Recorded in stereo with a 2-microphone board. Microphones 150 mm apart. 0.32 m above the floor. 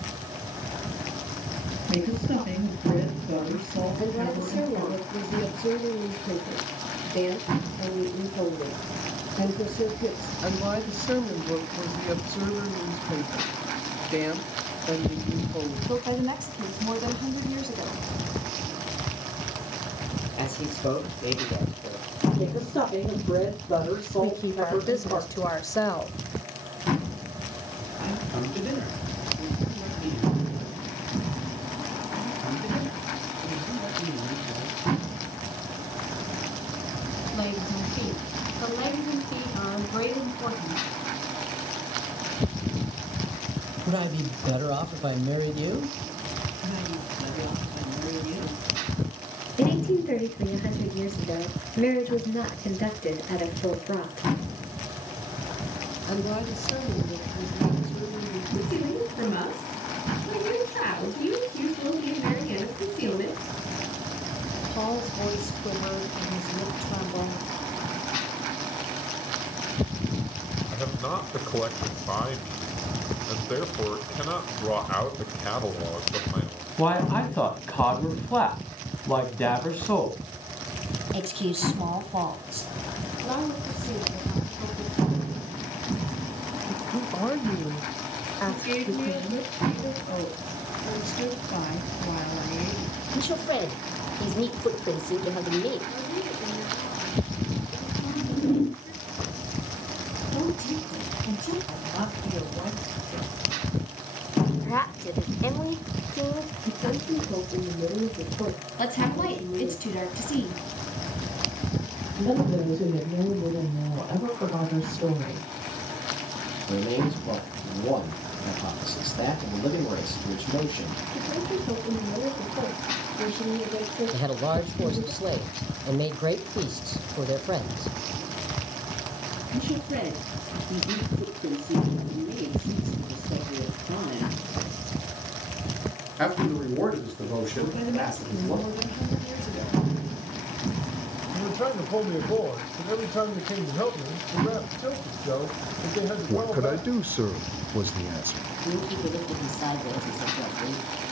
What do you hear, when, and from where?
1.9 s a woman speaking: 65° right (ahead or behind), 5.5 m
4.0 s a woman speaking: 65° left (ahead or behind), 5 m
10.4 s a woman speaking: 10° right (ahead or behind), 1.6 m
15.9 s a woman speaking: 30° right (ahead or behind), 2.0 m
20.4 s a man speaking: 40° left (ahead or behind), 5.5 m
22.4 s a woman speaking: 30° left (ahead or behind), 9 m
24.2 s a woman speaking: 20° left (ahead or behind), 1.0 m
28.0 s a man speaking: 10° right (ahead or behind), 8 m
32.1 s a man speaking: 10° right (ahead or behind), 6.5 m
37.3 s a woman speaking: 35° left (ahead or behind), 3.5 m
43.9 s a man speaking: 35° right (ahead or behind), 1.2 m
46.6 s a man speaking: 70° right (ahead or behind), 3.5 m
49.6 s a woman speaking: 75° left (ahead or behind), 4.5 m
56.1 s a woman speaking: 45° left (ahead or behind), 2.5 m
58.5 s a woman speaking: 70° left (ahead or behind), 5 m
64.7 s a woman speaking: 40° left (ahead or behind), 1.8 m
70.7 s a man speaking: 10° left (ahead or behind), 1.4 m
76.8 s a man speaking: 15° left (ahead or behind), 2 m
81.1 s a woman speaking: 40° right (ahead or behind), 2.5 m
83.2 s a woman speaking: 5° left (ahead or behind), 3 m
86.7 s a woman speaking: 15° left (ahead or behind), 1.2 m
88.5 s a woman speaking: 65° left (ahead or behind), 3 m
93.1 s a woman speaking: 30° left (ahead or behind), 1.4 m
95.9 s a woman speaking: 65° left (ahead or behind), 4.5 m
98.1 s a whoosh: 35° left (ahead or behind), 2.5 m
100.3 s a woman speaking: 55° left (ahead or behind), 4.5 m
101.7 s a man speaking: centre (ahead or behind), 7 m
104.7 s a woman speaking: 20° left (ahead or behind), 0.8 m
106.6 s a woman speaking: centre (ahead or behind), 8.5 m
108.8 s a woman speaking: 65° left (ahead or behind), 2.5 m
112.2 s a woman speaking: 5° left (ahead or behind), 8 m
116.7 s a man speaking: 35° left (ahead or behind), 7.5 m
121.1 s a woman speaking: 10° right (ahead or behind), 5.5 m
124.1 s a man speaking: 30° right (ahead or behind), 1.1 m
129.5 s a woman speaking: 65° right (ahead or behind), 3.5 m
136.2 s a man speaking: centre (ahead or behind), 5.5 m
137.6 s a woman speaking: 60° left (ahead or behind), 3.5 m
141.3 s a man speaking: 20° left (ahead or behind), 1.4 m
146.3 s a man speaking: 15° right (ahead or behind), 0.9 m
148.6 s a woman speaking: 35° left (ahead or behind), 2.5 m